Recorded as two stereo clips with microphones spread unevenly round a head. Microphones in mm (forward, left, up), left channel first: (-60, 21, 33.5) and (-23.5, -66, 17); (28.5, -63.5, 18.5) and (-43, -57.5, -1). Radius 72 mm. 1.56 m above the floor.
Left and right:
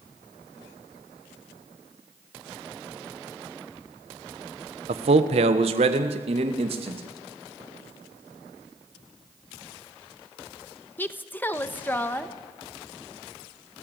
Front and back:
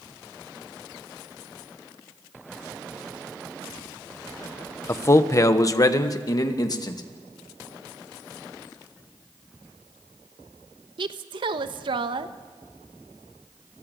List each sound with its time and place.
4.9 s a man speaking: 60° right, 1.4 m; by 7.0 s 35° right, 3 m
11.0 s a woman speaking: 175° left, 1.2 m